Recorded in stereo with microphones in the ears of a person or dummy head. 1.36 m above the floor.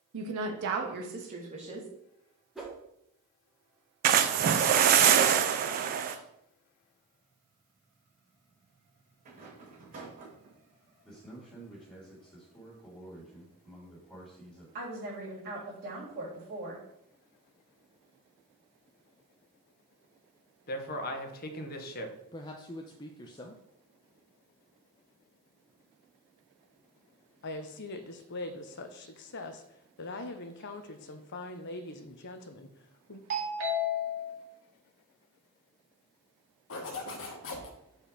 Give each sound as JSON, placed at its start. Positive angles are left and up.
{"t": 0.1, "sound": "a woman speaking", "side_deg": -80, "distance_m": 1.2}
{"t": 2.5, "sound": "a whoosh", "side_deg": 0, "distance_m": 1.6}
{"t": 4.0, "sound": "a splash", "side_deg": -45, "distance_m": 0.6}
{"t": 9.2, "sound": "a rattle", "side_deg": -40, "distance_m": 2.0}
{"t": 11.0, "sound": "a man speaking", "side_deg": 10, "distance_m": 2.5}
{"t": 14.8, "sound": "a woman speaking", "side_deg": -45, "distance_m": 3.0}
{"t": 20.7, "sound": "a man speaking", "side_deg": 50, "distance_m": 1.2}
{"t": 22.3, "sound": "a man speaking", "side_deg": 25, "distance_m": 0.5}
{"t": 27.4, "sound": "a woman speaking", "side_deg": 55, "distance_m": 0.8}
{"t": 33.3, "sound": "a doorbell", "side_deg": -65, "distance_m": 3.5}
{"t": 36.7, "sound": "a zipper", "side_deg": 65, "distance_m": 1.3}